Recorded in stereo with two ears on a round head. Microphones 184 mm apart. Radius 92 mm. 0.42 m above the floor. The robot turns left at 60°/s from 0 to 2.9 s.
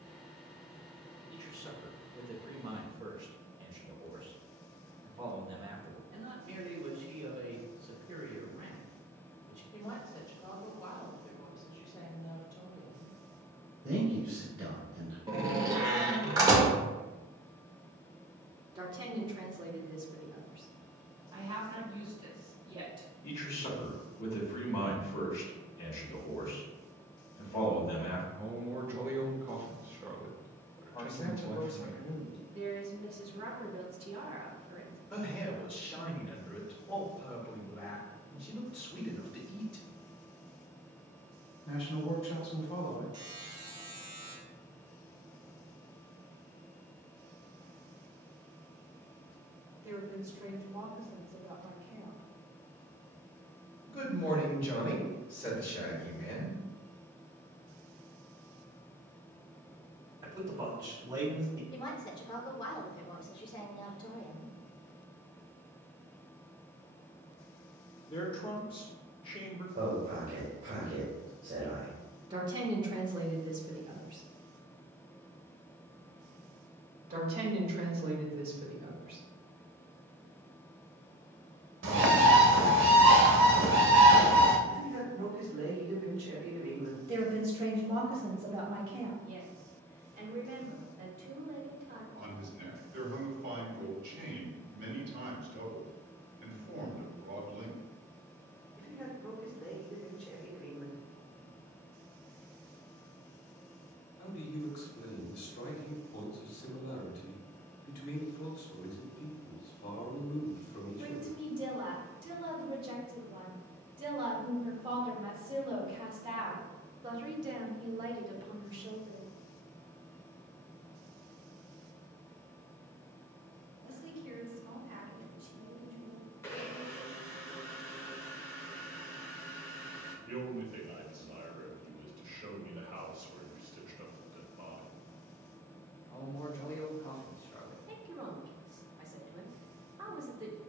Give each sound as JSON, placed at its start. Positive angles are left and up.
{"t": 1.3, "sound": "a man speaking", "azimuth_deg": 45, "distance_m": 0.9}
{"t": 6.1, "sound": "a man speaking", "side_deg": -40, "distance_m": 1.7}
{"t": 9.7, "sound": "a woman speaking", "side_deg": 20, "distance_m": 1.3}
{"t": 13.8, "sound": "a man speaking", "side_deg": -45, "distance_m": 2.0}
{"t": 15.3, "sound": "a door slam", "side_deg": -20, "distance_m": 0.8}
{"t": 18.8, "sound": "a woman speaking", "side_deg": -25, "distance_m": 1.0}
{"t": 21.3, "sound": "a woman speaking", "side_deg": -30, "distance_m": 2.0}
{"t": 23.2, "sound": "a man speaking", "side_deg": 45, "distance_m": 1.2}
{"t": 28.4, "sound": "a man speaking", "side_deg": -15, "distance_m": 0.9}
{"t": 30.9, "sound": "a man speaking", "side_deg": 30, "distance_m": 1.3}
{"t": 32.5, "sound": "a woman speaking", "side_deg": -30, "distance_m": 1.0}
{"t": 35.1, "sound": "a man speaking", "side_deg": 10, "distance_m": 1.1}
{"t": 41.6, "sound": "a man speaking", "side_deg": 35, "distance_m": 1.7}
{"t": 43.1, "sound": "a buzzer", "side_deg": -35, "distance_m": 1.9}
{"t": 49.8, "sound": "a woman speaking", "side_deg": -15, "distance_m": 1.1}
{"t": 53.9, "sound": "a man speaking", "side_deg": 20, "distance_m": 1.4}
{"t": 60.2, "sound": "a man speaking", "side_deg": -20, "distance_m": 1.7}
{"t": 61.7, "sound": "a woman speaking", "side_deg": 25, "distance_m": 0.8}
{"t": 68.1, "sound": "a man speaking", "side_deg": 25, "distance_m": 0.9}
{"t": 69.8, "sound": "a man speaking", "side_deg": -50, "distance_m": 1.7}
{"t": 72.3, "sound": "a woman speaking", "side_deg": -25, "distance_m": 1.1}
{"t": 77.1, "sound": "a woman speaking", "side_deg": -50, "distance_m": 1.6}
{"t": 81.8, "sound": "a bird", "side_deg": -65, "distance_m": 0.9}
{"t": 84.7, "sound": "a man speaking", "side_deg": -50, "distance_m": 1.9}
{"t": 87.1, "sound": "a woman speaking", "side_deg": -30, "distance_m": 0.8}
{"t": 89.2, "sound": "a woman speaking", "side_deg": -50, "distance_m": 1.7}
{"t": 92.1, "sound": "a man speaking", "side_deg": -55, "distance_m": 1.9}
{"t": 98.8, "sound": "a man speaking", "side_deg": 5, "distance_m": 1.4}
{"t": 104.2, "sound": "a man speaking", "side_deg": 55, "distance_m": 1.5}
{"t": 111.0, "sound": "a woman speaking", "side_deg": -25, "distance_m": 1.4}
{"t": 117.0, "sound": "a woman speaking", "side_deg": -25, "distance_m": 0.9}
{"t": 123.8, "sound": "a woman speaking", "side_deg": -45, "distance_m": 1.8}
{"t": 126.4, "sound": "a blender", "side_deg": 15, "distance_m": 0.8}
{"t": 130.2, "sound": "a man speaking", "side_deg": -45, "distance_m": 1.5}
{"t": 136.1, "sound": "a man speaking", "side_deg": 15, "distance_m": 1.0}
{"t": 137.9, "sound": "a woman speaking", "side_deg": -20, "distance_m": 0.8}